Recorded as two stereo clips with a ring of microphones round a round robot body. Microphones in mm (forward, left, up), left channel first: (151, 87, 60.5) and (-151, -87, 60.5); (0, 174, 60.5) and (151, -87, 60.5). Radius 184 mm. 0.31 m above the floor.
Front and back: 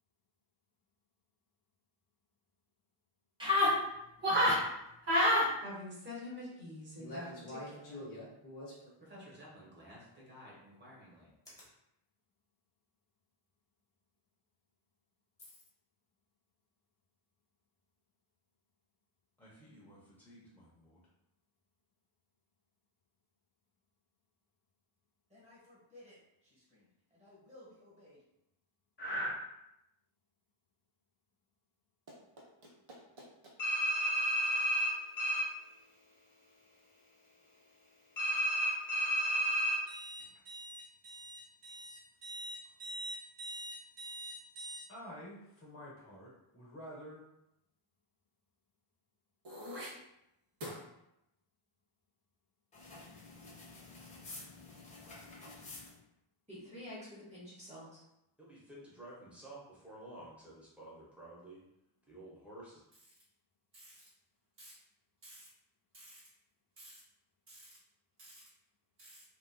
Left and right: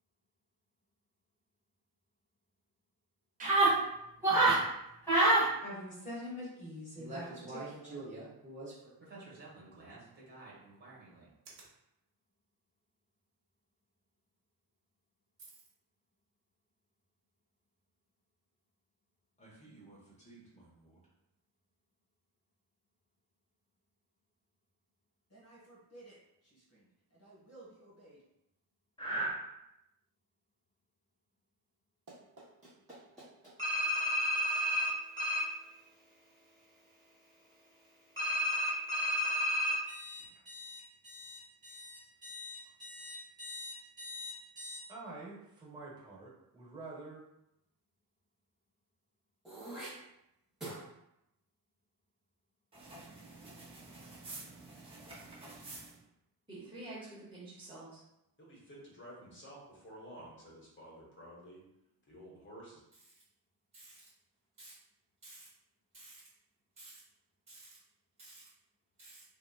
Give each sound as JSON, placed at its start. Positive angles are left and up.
{"t": 3.4, "sound": "a scream", "azimuth_deg": -90, "distance_m": 1.2}
{"t": 5.6, "sound": "a woman speaking", "azimuth_deg": 170, "distance_m": 1.1}
{"t": 7.0, "sound": "a man speaking", "azimuth_deg": -15, "distance_m": 1.1}
{"t": 9.0, "sound": "a man speaking", "azimuth_deg": -100, "distance_m": 1.3}
{"t": 11.4, "sound": "a finger snap", "azimuth_deg": -50, "distance_m": 1.0}
{"t": 15.4, "sound": "keys jangling", "azimuth_deg": -40, "distance_m": 1.2}
{"t": 19.4, "sound": "a man speaking", "azimuth_deg": 105, "distance_m": 0.9}
{"t": 25.3, "sound": "a man speaking", "azimuth_deg": 145, "distance_m": 1.3}
{"t": 29.0, "sound": "breathing", "azimuth_deg": 55, "distance_m": 1.0}
{"t": 32.1, "sound": "running footsteps", "azimuth_deg": -100, "distance_m": 0.9}
{"t": 33.6, "sound": "typing on a keyboard", "azimuth_deg": 50, "distance_m": 1.6}
{"t": 39.9, "sound": "an alarm clock", "azimuth_deg": -135, "distance_m": 1.4}
{"t": 44.9, "sound": "a man speaking", "azimuth_deg": 10, "distance_m": 1.3}
{"t": 49.5, "sound": "throat clearing", "azimuth_deg": -150, "distance_m": 1.0}
{"t": 52.7, "sound": "writing", "azimuth_deg": -15, "distance_m": 1.1}
{"t": 56.5, "sound": "a woman speaking", "azimuth_deg": -110, "distance_m": 1.4}
{"t": 58.4, "sound": "a man speaking", "azimuth_deg": 125, "distance_m": 1.0}
{"t": 62.9, "sound": "a rattle", "azimuth_deg": -120, "distance_m": 1.9}